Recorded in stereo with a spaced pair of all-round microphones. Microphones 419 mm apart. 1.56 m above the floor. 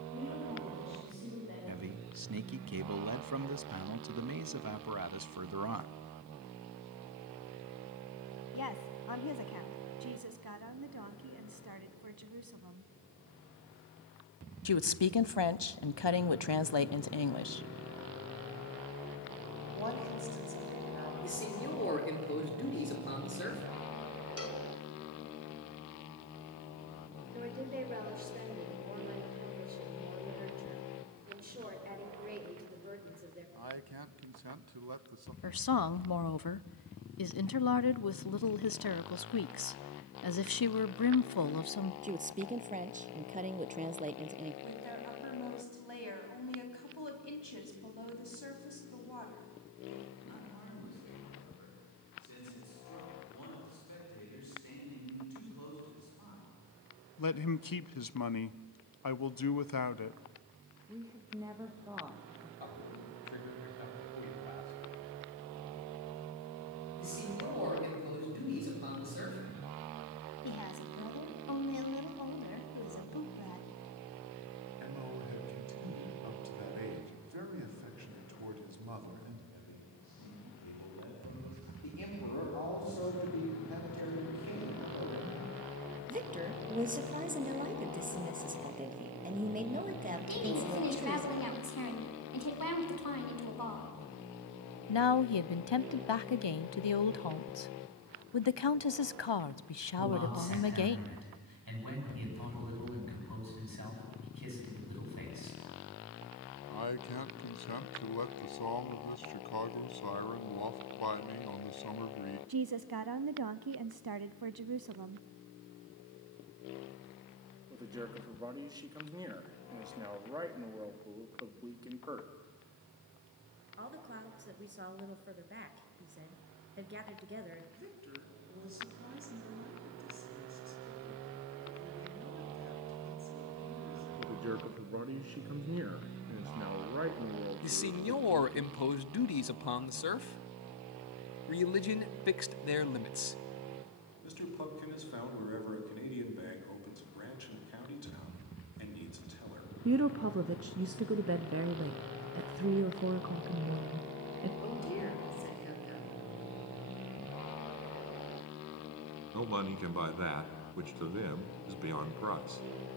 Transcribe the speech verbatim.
Heavy, snaky cable led from this panel to the maze of apparatus further on. Yes, on his account, Jesus got on the donkey and started for Jerusalem. She would speak in French, and cutting would translate into English. One instance of it. The Seigneur imposed duties upon the servant. Nor did they relish spending more money provision, more literature. In short, adding greatly to the burdens of their... I can't consent to let the... Her song, moreover, is interlarded with little hysterical squeaks, as if she were brimful of some... She would speak in French, and cutting would translate into English. With their uppermost layer only a couple of inches below the surface of the water. Not harmless, however, since it struck one of the spectators standing too close to the spot. Let him keep his money. I will do without it. We have never thought. The Seigneur imposed duties upon the servant. He has a brother, only a little older, who is a boot rat. Emo had continued up to that age, very affectionate toward his mother and Evie. The Emperor also to be planetary king. Victor was surprised and delighted to see Missus Spaghetti, and he made no attempt to influence traveling out with Karen, and had wound the twine into a ball. Now he had been tempted back again to the old haunts. Would the Countess's cards be showered upon him again? And when he had thought a little and composed himself, he kissed the little face. I can't consent to let the song of this Chicago siren waft by me on the summer breeze. Jesus got on the donkey and started for Jerusalem. With a jerk of her body, she comes near, and is now right in the whirlpool of bleak and pert. All the clouds that we saw a little further back, he said, have gathered together. Victor was surprised and delighted to see Missus With a jerk of her body, she comes near, and is now right in the whirlpool. The Seigneur imposed duties upon the serf. Religion fixed their limits. Mister Pupkin is found wherever a Canadian bank opens a branch in a county town and needs a teller. Fyodor Pavlovich used to go to bed very late. At three or four o'clock in the morning. It oh dear, said Helga. No money can buy that which to them is beyond price.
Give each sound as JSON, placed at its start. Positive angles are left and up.
{"t": 0.1, "sound": "a woman speaking", "side_deg": -30, "distance_m": 10.0}
{"t": 1.7, "sound": "a man speaking", "side_deg": -55, "distance_m": 0.7}
{"t": 8.5, "sound": "a woman speaking", "side_deg": 55, "distance_m": 0.9}
{"t": 10.0, "sound": "a woman speaking", "side_deg": -55, "distance_m": 1.1}
{"t": 14.7, "sound": "a woman speaking", "side_deg": 80, "distance_m": 0.8}
{"t": 19.8, "sound": "a woman speaking", "side_deg": 80, "distance_m": 3.0}
{"t": 21.2, "sound": "a man speaking", "side_deg": 25, "distance_m": 4.5}
{"t": 24.4, "sound": "a cowbell", "side_deg": 35, "distance_m": 2.0}
{"t": 27.3, "sound": "a woman speaking", "side_deg": -20, "distance_m": 5.0}
{"t": 33.5, "sound": "a man speaking", "side_deg": -65, "distance_m": 1.1}
{"t": 35.4, "sound": "a woman speaking", "side_deg": 55, "distance_m": 0.6}
{"t": 42.0, "sound": "a woman speaking", "side_deg": -20, "distance_m": 0.7}
{"t": 44.6, "sound": "a woman speaking", "side_deg": 75, "distance_m": 4.0}
{"t": 50.2, "sound": "a man speaking", "side_deg": 50, "distance_m": 7.0}
{"t": 57.2, "sound": "a man speaking", "side_deg": 50, "distance_m": 0.6}
{"t": 60.9, "sound": "a woman speaking", "side_deg": -10, "distance_m": 2.5}
{"t": 62.6, "sound": "a man speaking", "side_deg": 80, "distance_m": 4.0}
{"t": 67.0, "sound": "a man speaking", "side_deg": 65, "distance_m": 9.5}
{"t": 70.4, "sound": "a woman speaking", "side_deg": 65, "distance_m": 3.0}
{"t": 74.8, "sound": "a man speaking", "side_deg": -75, "distance_m": 3.5}
{"t": 79.5, "sound": "a man speaking", "side_deg": 80, "distance_m": 5.0}
{"t": 81.8, "sound": "a man speaking", "side_deg": 75, "distance_m": 4.0}
{"t": 86.1, "sound": "a woman speaking", "side_deg": -20, "distance_m": 2.5}
{"t": 90.3, "sound": "a woman speaking", "side_deg": 55, "distance_m": 4.0}
{"t": 94.9, "sound": "a woman speaking", "side_deg": 80, "distance_m": 0.7}
{"t": 100.0, "sound": "a man speaking", "side_deg": -55, "distance_m": 8.0}
{"t": 106.7, "sound": "a man speaking", "side_deg": 65, "distance_m": 1.0}
{"t": 112.5, "sound": "a woman speaking", "side_deg": -60, "distance_m": 0.5}
{"t": 117.7, "sound": "a man speaking", "side_deg": -10, "distance_m": 2.5}
{"t": 123.8, "sound": "a woman speaking", "side_deg": -25, "distance_m": 1.9}
{"t": 127.7, "sound": "a woman speaking", "side_deg": -30, "distance_m": 4.5}
{"t": 134.2, "sound": "a man speaking", "side_deg": -35, "distance_m": 1.0}
{"t": 137.6, "sound": "a man speaking", "side_deg": 70, "distance_m": 0.6}
{"t": 144.2, "sound": "a man speaking", "side_deg": 75, "distance_m": 3.5}
{"t": 149.8, "sound": "a woman speaking", "side_deg": -35, "distance_m": 0.6}
{"t": 154.6, "sound": "a woman speaking", "side_deg": 30, "distance_m": 5.0}
{"t": 159.3, "sound": "a man speaking", "side_deg": -45, "distance_m": 1.3}